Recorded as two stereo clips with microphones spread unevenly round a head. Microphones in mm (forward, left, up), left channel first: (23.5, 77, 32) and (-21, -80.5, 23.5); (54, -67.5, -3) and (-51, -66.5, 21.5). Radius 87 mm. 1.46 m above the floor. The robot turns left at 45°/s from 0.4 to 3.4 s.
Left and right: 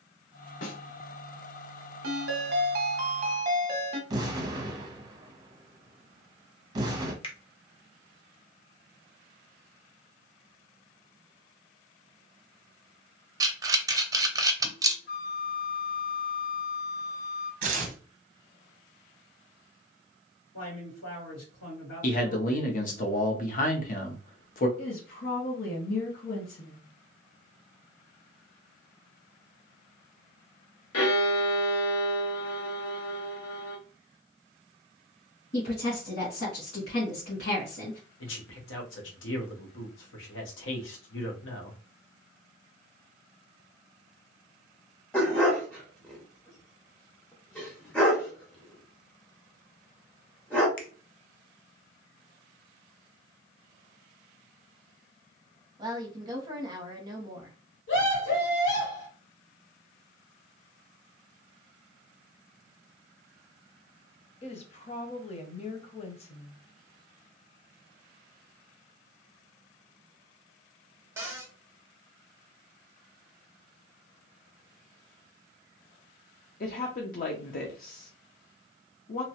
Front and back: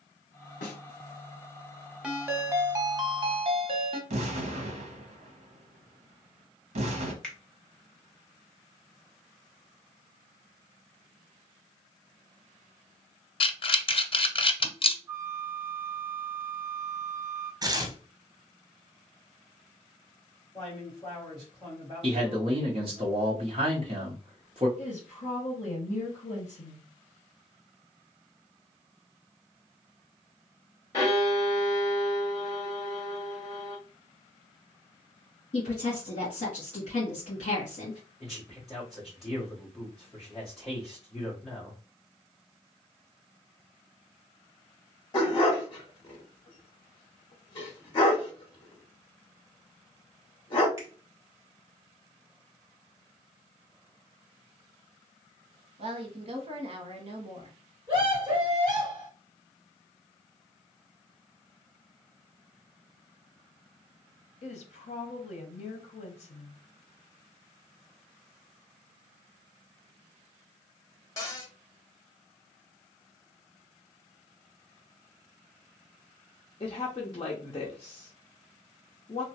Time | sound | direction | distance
0.6 | a snare drum | 35° left | 0.6 m
2.0 | a ringtone | 110° right | 0.8 m
4.1 | an explosion | 170° right | 0.8 m
7.2 | a finger snap | 100° left | 0.6 m
13.4 | breathing | 35° right | 0.5 m
15.1 | a flute | 100° left | 0.5 m
17.6 | tearing paper | 150° right | 0.7 m
20.5 | a man speaking | 75° left | 1.9 m
22.0 | a man speaking | 120° left | 0.8 m
24.8 | a woman speaking | 45° left | 2 m
30.9 | a violin | 75° left | 1.9 m
35.5 | a woman speaking | 40° left | 1.5 m
38.2 | a man speaking | 90° left | 1.0 m
45.1 | a dog barking | 5° left | 0.9 m
50.8 | a finger snap | 110° left | 0.5 m
55.8 | a woman speaking | 175° right | 0.9 m
57.9 | a scream | 95° left | 2 m
64.4 | a woman speaking | 20° left | 0.8 m
71.2 | a cupboard door | 40° right | 0.8 m
76.6 | a woman speaking | 40° left | 0.5 m